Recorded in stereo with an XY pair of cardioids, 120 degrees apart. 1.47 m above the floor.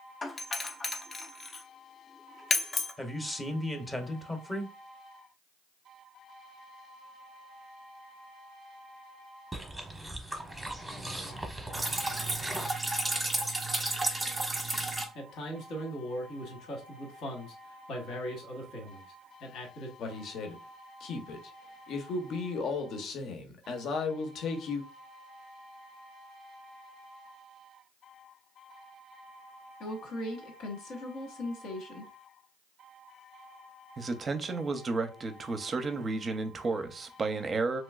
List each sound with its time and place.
0.2 s a doorbell: 25° left, 0.5 m
3.0 s a man speaking: 15° left, 0.8 m
9.5 s chewing: 5° right, 0.9 m
11.7 s dripping: 15° right, 0.8 m
15.2 s a man speaking: 65° left, 1.1 m
20.0 s a man speaking: 60° left, 0.8 m
29.8 s a woman speaking: 70° left, 1.2 m
34.0 s a man speaking: 30° right, 0.5 m